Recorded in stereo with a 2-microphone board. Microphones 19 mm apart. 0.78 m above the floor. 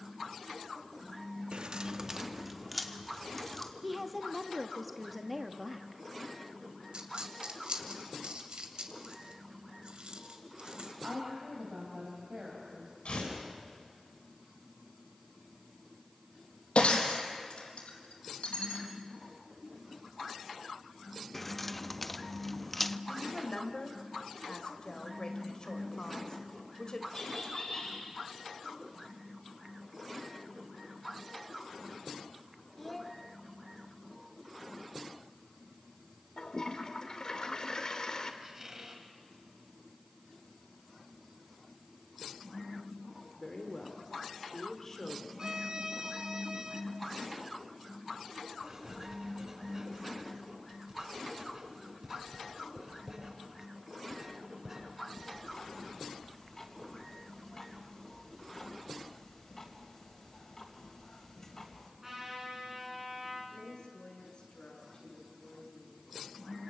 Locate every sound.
1.5 s keys jangling: 55° right (ahead or behind), 1.0 m; by 3.7 s 15° left (ahead or behind), 2.5 m
3.8 s a woman speaking: centre (ahead or behind), 1.1 m
6.9 s a dropped coin: 60° right (ahead or behind), 2 m
11.0 s a woman speaking: 55° right (ahead or behind), 5.5 m
13.1 s tearing paper: 75° left (ahead or behind), 8.5 m
16.8 s breaking glass: 80° left, 4.5 m
21.3 s keys jangling: 10° left (ahead or behind), 0.6 m
23.1 s a woman speaking: 40° left (ahead or behind), 3 m
27.1 s laughter: 30° left (ahead or behind), 3.5 m
32.8 s a child speaking: 10° left (ahead or behind), 2.0 m
36.4 s a toilet flushing: 40° left (ahead or behind), 2.0 m
38.4 s a squeak: 30° right (ahead or behind), 3.5 m
43.4 s a woman speaking: 25° left (ahead or behind), 3 m
45.4 s a violin: 40° right (ahead or behind), 1.5 m
48.6 s writing: 30° right (ahead or behind), 7.5 m
55.2 s ticking: 20° left (ahead or behind), 3 m
62.0 s a trumpet: 10° right (ahead or behind), 8 m
63.5 s a woman speaking: 45° left (ahead or behind), 10 m